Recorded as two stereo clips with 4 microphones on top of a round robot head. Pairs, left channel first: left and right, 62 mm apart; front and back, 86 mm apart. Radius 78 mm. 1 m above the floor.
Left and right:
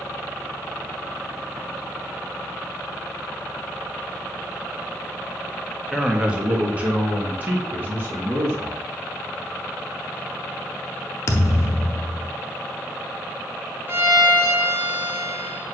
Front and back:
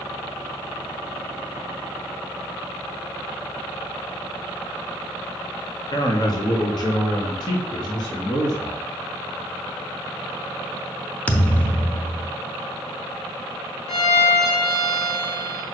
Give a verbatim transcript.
Aaron has a little general antique business in Roseville.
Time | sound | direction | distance
5.9 | a man speaking | 10° right | 1.1 m
11.3 | a thud | 70° left | 0.6 m
13.9 | a violin | 30° right | 1.9 m